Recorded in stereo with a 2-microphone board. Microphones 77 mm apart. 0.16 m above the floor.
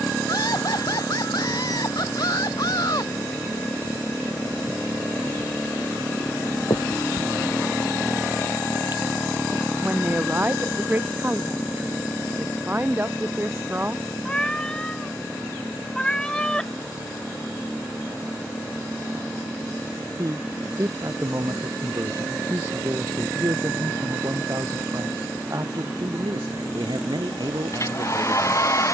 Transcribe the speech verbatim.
When they arrived at the great caldron, they climbed up with their straw See, if at the moment of conversion a piece of real estate yields an income of one thousand francs, after three years they have no idle and related income.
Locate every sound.
0.3 s laughter: 55° left (ahead or behind)
6.7 s a finger snap: 65° left (ahead or behind)
9.8 s a woman speaking: 25° right (ahead or behind)
14.2 s a cat meowing: 10° left (ahead or behind)
20.2 s a man speaking: 45° right (ahead or behind)
26.0 s a man speaking: 75° right (ahead or behind)
27.7 s a hair dryer: 40° left (ahead or behind)